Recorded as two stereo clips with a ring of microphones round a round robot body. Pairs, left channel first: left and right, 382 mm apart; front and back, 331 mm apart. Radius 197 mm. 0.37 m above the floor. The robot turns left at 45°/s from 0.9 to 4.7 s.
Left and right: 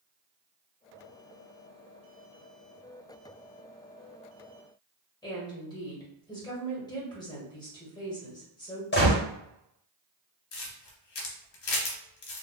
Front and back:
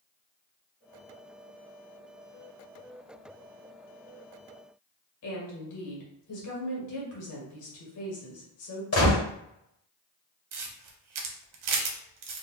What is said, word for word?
And indeed, his government did present these two phases so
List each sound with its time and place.
5.2 s a woman speaking: 10° left, 1.5 m
8.9 s a gunshot: 30° left, 1.5 m
10.5 s a camera shutter: 145° left, 0.8 m